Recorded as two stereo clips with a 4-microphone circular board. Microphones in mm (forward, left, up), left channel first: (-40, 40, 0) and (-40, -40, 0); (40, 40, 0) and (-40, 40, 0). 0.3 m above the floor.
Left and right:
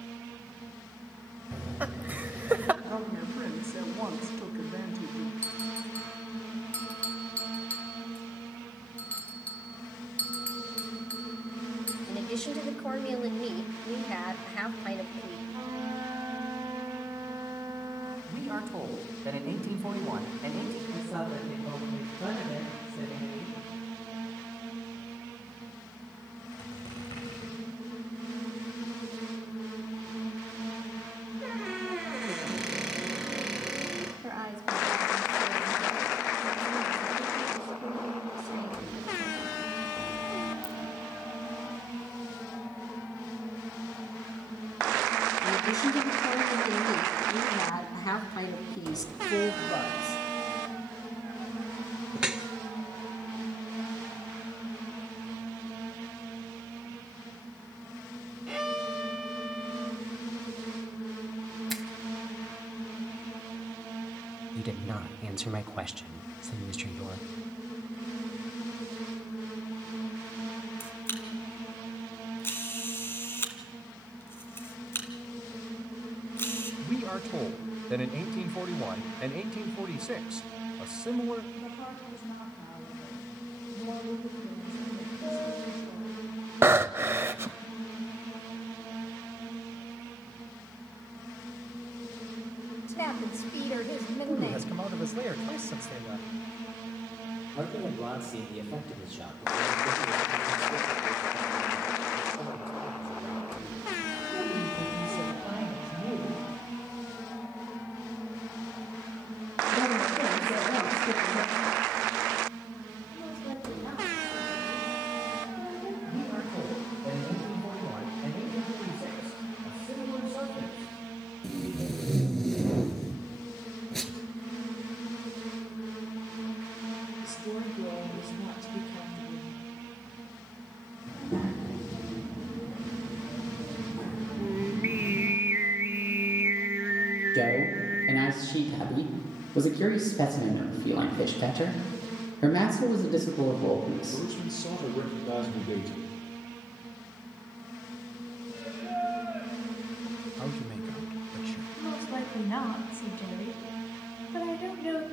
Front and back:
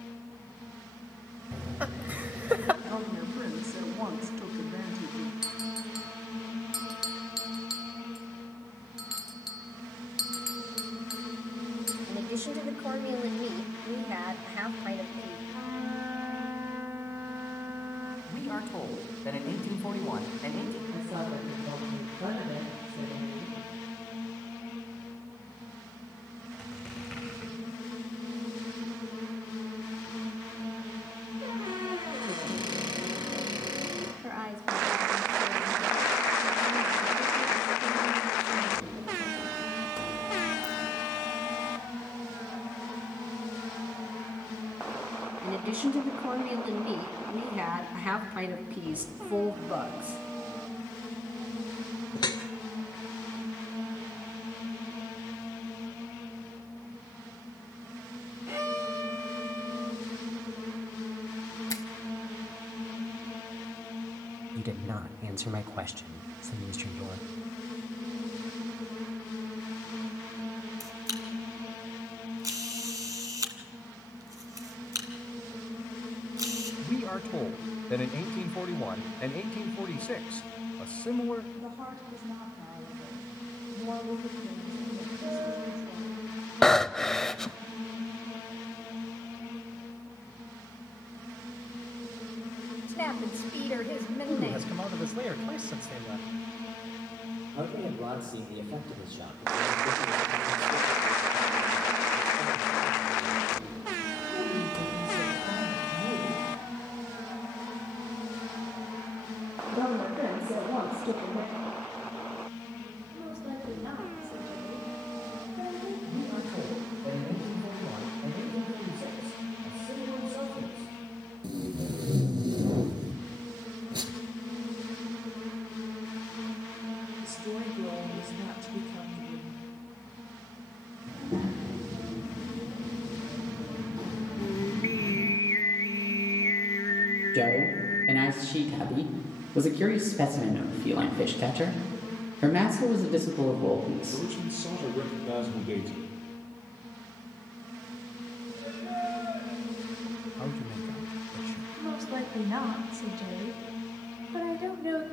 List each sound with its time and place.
1.5 s laughter: 135° right, 1.0 m
2.8 s a woman speaking: 140° right, 2 m
5.4 s a bell: 110° left, 0.8 m
12.1 s a woman speaking: 170° left, 1.4 m
15.5 s a flute: 125° right, 2.5 m
18.3 s a man speaking: 45° right, 2 m
20.9 s a woman speaking: 175° left, 8.5 m
26.5 s a squeak: 100° left, 8 m
31.4 s a squeak: 175° right, 3 m
34.2 s a woman speaking: 135° right, 2 m
40.6 s a ringtone: 145° left, 4.5 m
45.4 s a woman speaking: 115° left, 2.5 m
52.1 s dripping: 10° right, 1.4 m
58.5 s a violin: 165° right, 1.7 m
61.7 s a finger snap: straight ahead, 1.1 m
64.5 s a woman speaking: 170° right, 1.1 m
70.8 s a camera shutter: 145° left, 1.7 m
76.8 s a man speaking: 30° right, 0.9 m
81.5 s a woman speaking: 145° left, 8 m
85.2 s a piano: 150° left, 9 m
86.6 s breathing: 75° right, 0.6 m
92.9 s a woman speaking: 55° left, 1.7 m
94.3 s a man speaking: 120° right, 1.3 m
97.5 s a man speaking: 170° right, 8.5 m
104.2 s a woman speaking: 165° right, 8 m
109.7 s a woman speaking: 145° left, 6 m
113.1 s a woman speaking: 150° left, 10 m
116.1 s a man speaking: 160° right, 7.5 m
121.4 s tape being pulled: 175° left, 1.5 m
127.2 s a woman speaking: 130° left, 5 m
131.1 s a child speaking: 145° left, 7.5 m
134.4 s singing: 35° right, 0.9 m
137.3 s a man speaking: 125° left, 6.5 m
144.1 s a man speaking: 115° left, 6.5 m
148.5 s singing: 155° right, 8.5 m
150.4 s a man speaking: 5° left, 1.1 m
151.8 s a woman speaking: 150° left, 2.5 m